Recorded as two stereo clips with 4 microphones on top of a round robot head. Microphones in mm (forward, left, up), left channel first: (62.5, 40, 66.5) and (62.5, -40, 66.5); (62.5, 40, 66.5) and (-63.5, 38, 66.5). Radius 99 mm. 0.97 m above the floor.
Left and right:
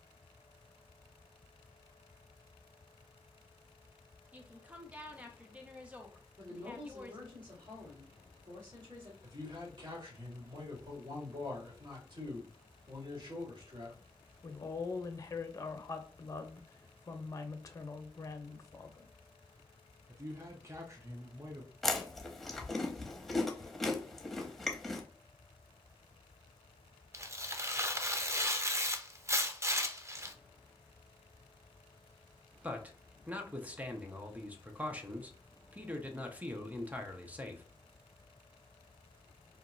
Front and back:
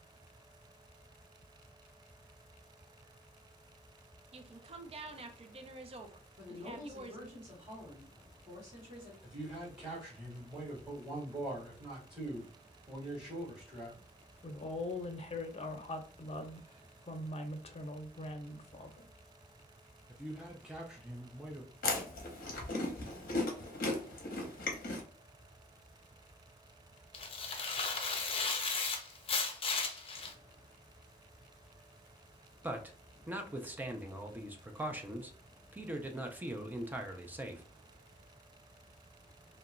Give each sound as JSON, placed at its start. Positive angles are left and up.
{"t": 4.3, "sound": "a woman speaking", "azimuth_deg": -160, "distance_m": 0.5}
{"t": 6.4, "sound": "a woman speaking", "azimuth_deg": -120, "distance_m": 1.6}
{"t": 9.2, "sound": "a man speaking", "azimuth_deg": -95, "distance_m": 1.7}
{"t": 14.4, "sound": "a woman speaking", "azimuth_deg": 40, "distance_m": 0.6}
{"t": 20.1, "sound": "a man speaking", "azimuth_deg": -100, "distance_m": 0.5}
{"t": 21.8, "sound": "chewing", "azimuth_deg": 0, "distance_m": 0.6}
{"t": 27.1, "sound": "tearing paper", "azimuth_deg": -35, "distance_m": 0.5}
{"t": 32.6, "sound": "a man speaking", "azimuth_deg": -125, "distance_m": 0.5}